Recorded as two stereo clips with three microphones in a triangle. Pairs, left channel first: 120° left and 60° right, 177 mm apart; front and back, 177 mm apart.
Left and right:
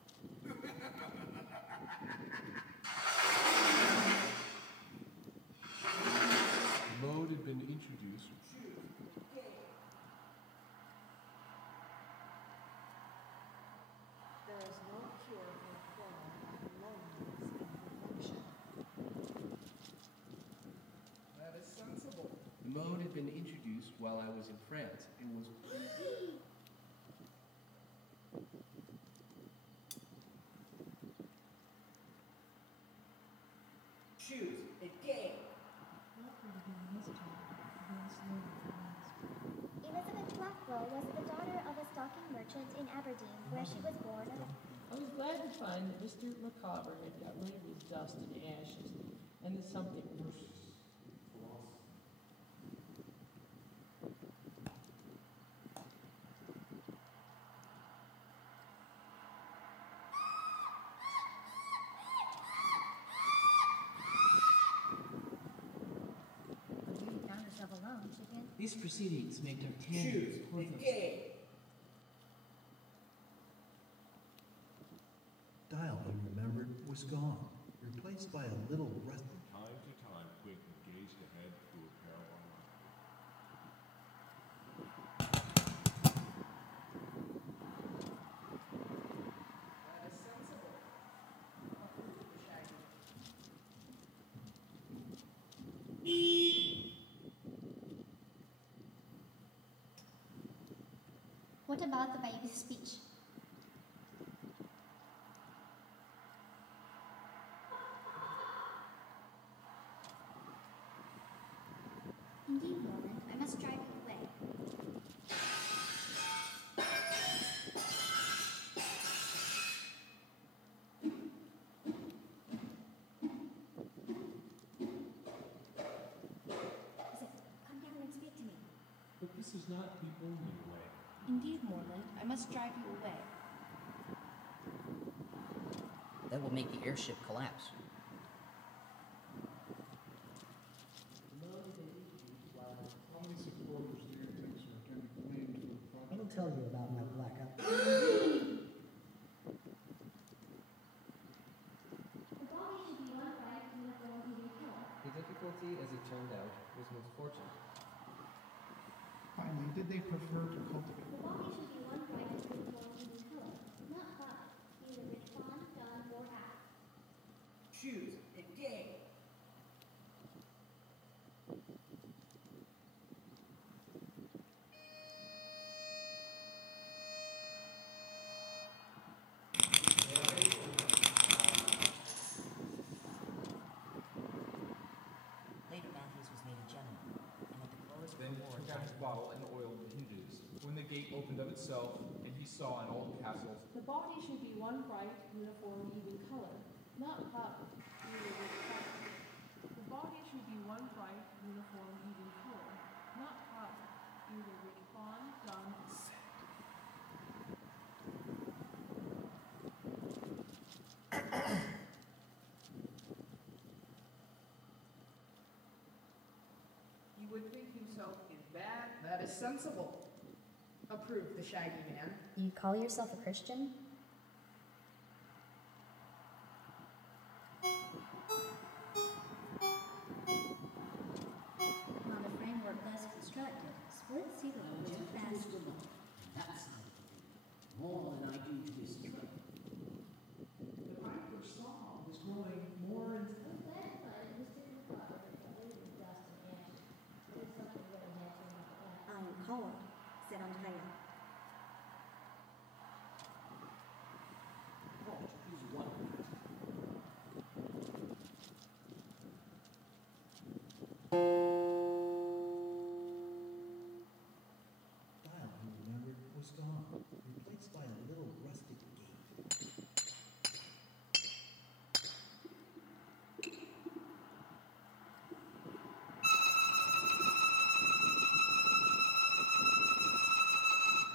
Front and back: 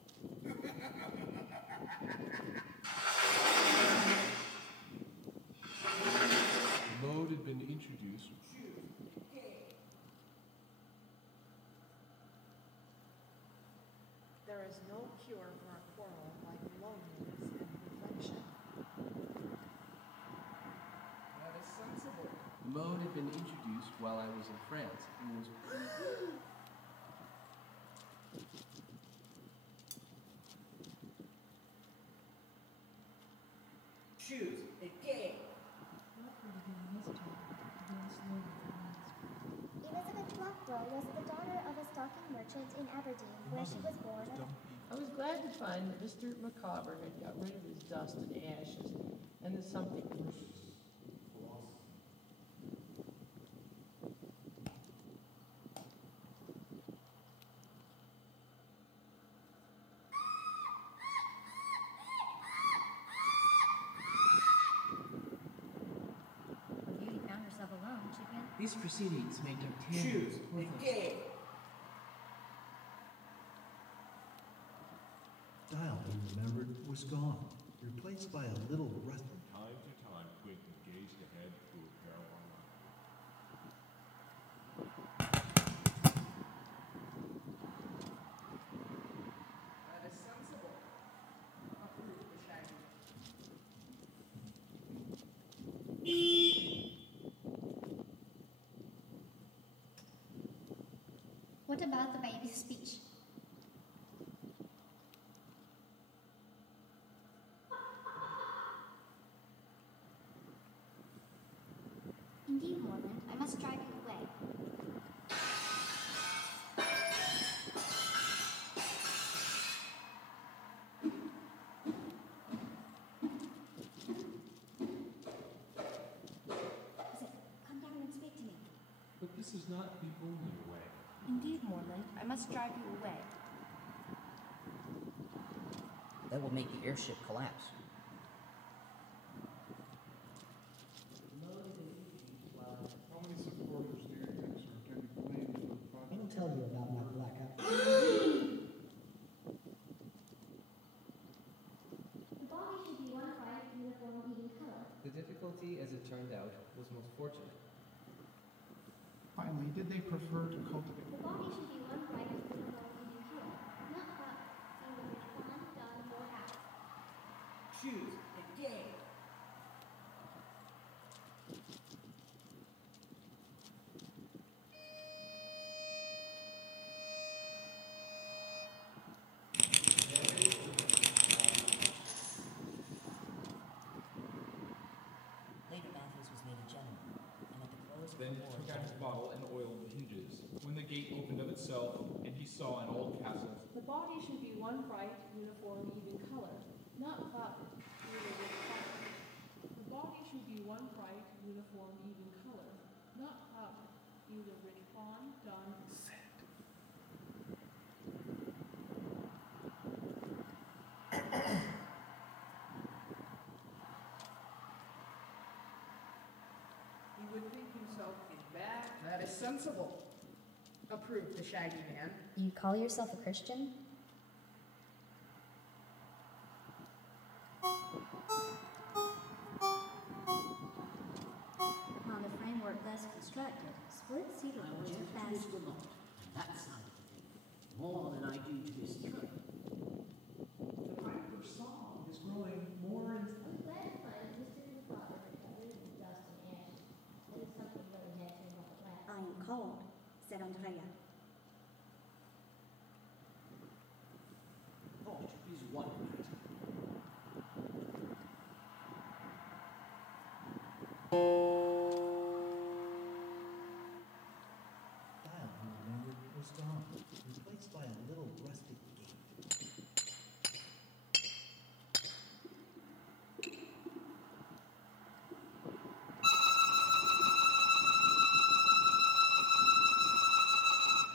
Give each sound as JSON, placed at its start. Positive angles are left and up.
{"t": 0.4, "sound": "laughter", "azimuth_deg": -165, "distance_m": 4.0}
{"t": 2.8, "sound": "a sliding door", "azimuth_deg": -120, "distance_m": 3.0}
{"t": 6.9, "sound": "a man speaking", "azimuth_deg": 160, "distance_m": 1.5}
{"t": 8.4, "sound": "a man speaking", "azimuth_deg": -170, "distance_m": 7.5}
{"t": 14.5, "sound": "a woman speaking", "azimuth_deg": -90, "distance_m": 4.0}
{"t": 21.3, "sound": "a woman speaking", "azimuth_deg": -165, "distance_m": 5.0}
{"t": 22.6, "sound": "a man speaking", "azimuth_deg": 130, "distance_m": 1.8}
{"t": 25.6, "sound": "breathing", "azimuth_deg": 75, "distance_m": 0.6}
{"t": 29.9, "sound": "cutlery clinking", "azimuth_deg": -150, "distance_m": 0.6}
{"t": 34.2, "sound": "a man speaking", "azimuth_deg": 165, "distance_m": 4.0}
{"t": 36.1, "sound": "a woman speaking", "azimuth_deg": -15, "distance_m": 3.0}
{"t": 39.8, "sound": "a woman speaking", "azimuth_deg": -135, "distance_m": 1.0}
{"t": 43.4, "sound": "a man speaking", "azimuth_deg": 90, "distance_m": 1.3}
{"t": 44.9, "sound": "a woman speaking", "azimuth_deg": 95, "distance_m": 1.6}
{"t": 50.2, "sound": "a man speaking", "azimuth_deg": -170, "distance_m": 7.0}
{"t": 54.7, "sound": "an explosion", "azimuth_deg": 15, "distance_m": 0.6}
{"t": 60.1, "sound": "a scream", "azimuth_deg": 175, "distance_m": 4.0}
{"t": 66.9, "sound": "a woman speaking", "azimuth_deg": 80, "distance_m": 1.0}
{"t": 68.6, "sound": "a woman speaking", "azimuth_deg": 160, "distance_m": 3.0}
{"t": 69.9, "sound": "a man speaking", "azimuth_deg": 160, "distance_m": 4.0}
{"t": 75.7, "sound": "a man speaking", "azimuth_deg": -45, "distance_m": 3.0}
{"t": 79.3, "sound": "a man speaking", "azimuth_deg": 155, "distance_m": 1.6}
{"t": 85.2, "sound": "a zipper", "azimuth_deg": 110, "distance_m": 0.5}
{"t": 89.8, "sound": "a woman speaking", "azimuth_deg": 175, "distance_m": 9.0}
{"t": 93.0, "sound": "footsteps", "azimuth_deg": 180, "distance_m": 7.5}
{"t": 96.0, "sound": "a car horn", "azimuth_deg": -135, "distance_m": 10.0}
{"t": 100.0, "sound": "tapping", "azimuth_deg": 155, "distance_m": 3.0}
{"t": 101.7, "sound": "a woman speaking", "azimuth_deg": 0, "distance_m": 1.7}
{"t": 107.7, "sound": "laughter", "azimuth_deg": 160, "distance_m": 7.0}
{"t": 112.5, "sound": "a woman speaking", "azimuth_deg": 120, "distance_m": 2.5}
{"t": 115.3, "sound": "breaking glass", "azimuth_deg": 160, "distance_m": 6.0}
{"t": 121.0, "sound": "a whoosh", "azimuth_deg": 165, "distance_m": 9.5}
{"t": 127.1, "sound": "a woman speaking", "azimuth_deg": -115, "distance_m": 5.0}
{"t": 129.2, "sound": "a man speaking", "azimuth_deg": 170, "distance_m": 7.5}
{"t": 131.3, "sound": "a woman speaking", "azimuth_deg": -70, "distance_m": 1.3}
{"t": 136.3, "sound": "a man speaking", "azimuth_deg": -150, "distance_m": 0.9}
{"t": 141.3, "sound": "a man speaking", "azimuth_deg": -165, "distance_m": 6.0}
{"t": 143.1, "sound": "a man speaking", "azimuth_deg": 155, "distance_m": 7.0}
{"t": 146.1, "sound": "a man speaking", "azimuth_deg": -135, "distance_m": 4.0}
{"t": 147.6, "sound": "breathing", "azimuth_deg": -45, "distance_m": 3.0}
{"t": 152.4, "sound": "a woman speaking", "azimuth_deg": 165, "distance_m": 9.0}
{"t": 155.0, "sound": "a man speaking", "azimuth_deg": -165, "distance_m": 4.5}
{"t": 159.4, "sound": "a man speaking", "azimuth_deg": 135, "distance_m": 2.0}
{"t": 161.1, "sound": "a woman speaking", "azimuth_deg": 170, "distance_m": 5.5}
{"t": 167.7, "sound": "a man speaking", "azimuth_deg": -55, "distance_m": 2.5}
{"t": 174.7, "sound": "a violin", "azimuth_deg": 145, "distance_m": 1.5}
{"t": 179.5, "sound": "a bell", "azimuth_deg": -145, "distance_m": 0.6}
{"t": 182.1, "sound": "a dropped coin", "azimuth_deg": 155, "distance_m": 5.0}
{"t": 185.7, "sound": "a man speaking", "azimuth_deg": 25, "distance_m": 1.9}
{"t": 188.2, "sound": "a man speaking", "azimuth_deg": -130, "distance_m": 5.0}
{"t": 193.7, "sound": "a woman speaking", "azimuth_deg": -175, "distance_m": 5.0}
{"t": 197.8, "sound": "a sliding door", "azimuth_deg": -135, "distance_m": 8.0}
{"t": 199.8, "sound": "a woman speaking", "azimuth_deg": -160, "distance_m": 2.5}
{"t": 205.9, "sound": "whispering", "azimuth_deg": -100, "distance_m": 1.5}
{"t": 211.1, "sound": "throat clearing", "azimuth_deg": 25, "distance_m": 1.9}
{"t": 217.2, "sound": "a man speaking", "azimuth_deg": -120, "distance_m": 8.0}
{"t": 219.0, "sound": "a woman speaking", "azimuth_deg": -170, "distance_m": 4.5}
{"t": 222.4, "sound": "a woman speaking", "azimuth_deg": -20, "distance_m": 0.9}
{"t": 227.6, "sound": "a ringtone", "azimuth_deg": 105, "distance_m": 1.0}
{"t": 231.9, "sound": "a woman speaking", "azimuth_deg": -70, "distance_m": 3.0}
{"t": 234.6, "sound": "a man speaking", "azimuth_deg": 125, "distance_m": 2.5}
{"t": 240.9, "sound": "a woman speaking", "azimuth_deg": 175, "distance_m": 10.0}
{"t": 243.4, "sound": "a woman speaking", "azimuth_deg": 180, "distance_m": 6.0}
{"t": 249.1, "sound": "a woman speaking", "azimuth_deg": -80, "distance_m": 3.0}
{"t": 255.0, "sound": "a man speaking", "azimuth_deg": -120, "distance_m": 6.5}
{"t": 261.1, "sound": "a guitar", "azimuth_deg": -25, "distance_m": 1.2}
{"t": 265.2, "sound": "a man speaking", "azimuth_deg": 135, "distance_m": 4.5}
{"t": 269.5, "sound": "hammering", "azimuth_deg": -30, "distance_m": 2.0}
{"t": 272.4, "sound": "boiling", "azimuth_deg": -120, "distance_m": 7.0}
{"t": 276.2, "sound": "a violin", "azimuth_deg": 130, "distance_m": 1.2}